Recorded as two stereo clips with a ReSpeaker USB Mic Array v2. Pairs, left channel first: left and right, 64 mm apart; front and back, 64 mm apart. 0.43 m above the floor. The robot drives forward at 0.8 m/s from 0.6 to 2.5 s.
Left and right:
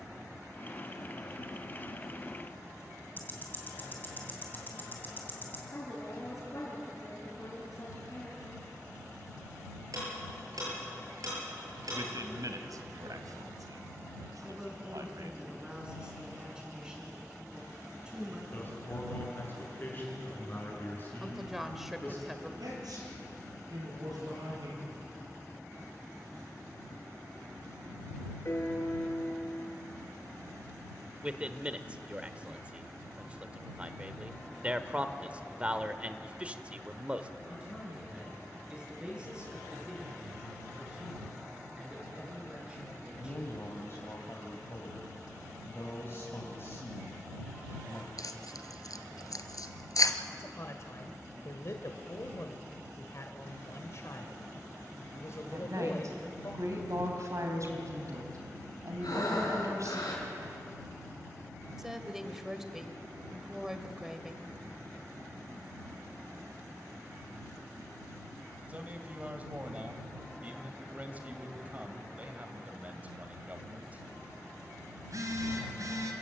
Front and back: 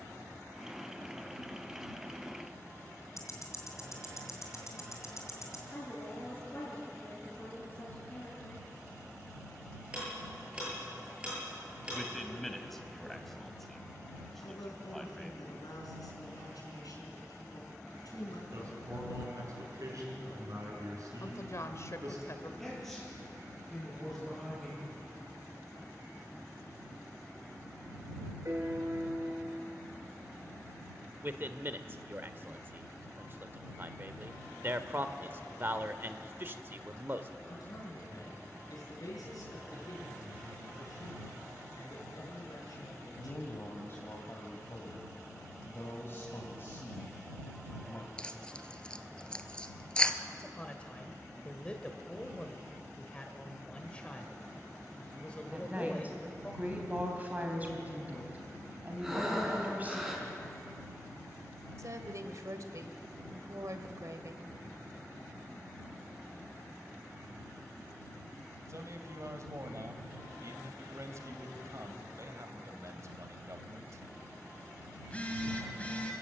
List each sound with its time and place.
3.2 s ticking: 35° left, 3 m
5.7 s a woman speaking: 55° left, 5.5 m
9.9 s ticking: 110° right, 9.5 m
11.9 s a man speaking: 85° right, 2 m
14.4 s a woman speaking: 15° right, 5.5 m
18.5 s a man speaking: 150° left, 6.5 m
21.2 s a woman speaking: 5° right, 1.6 m
22.6 s a man speaking: 85° right, 9.5 m
28.4 s a piano: 140° left, 3 m
31.2 s a man speaking: 150° right, 1.1 m
37.5 s a man speaking: 15° right, 5 m
43.2 s a man speaking: 45° left, 2 m
48.2 s tearing paper: 75° left, 1.2 m
50.4 s a man speaking: 65° left, 1.5 m
55.5 s a woman speaking: 120° right, 3 m
59.0 s breathing: 95° left, 5 m
61.8 s a woman speaking: 170° right, 1.6 m
68.6 s a man speaking: 150° right, 2 m
75.0 s a phone buzzing: 70° right, 3 m